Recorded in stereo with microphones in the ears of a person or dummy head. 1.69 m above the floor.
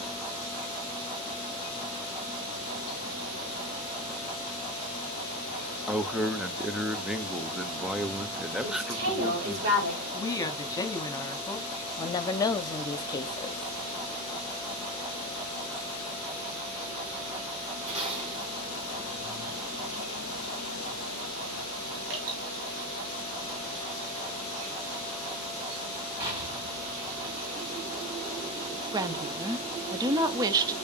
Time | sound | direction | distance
5.9 | a man speaking | centre (ahead or behind) | 0.5 m
8.6 | a woman speaking | 80° right | 4.5 m
10.1 | a woman speaking | 20° left (ahead or behind) | 1.0 m
12.0 | a woman speaking | 20° left (ahead or behind) | 0.8 m
17.9 | dishes clattering | 30° right (ahead or behind) | 3 m
22.1 | dripping | 80° right | 3 m
26.2 | an explosion | 20° right (ahead or behind) | 4 m
28.9 | a woman speaking | 20° right (ahead or behind) | 0.8 m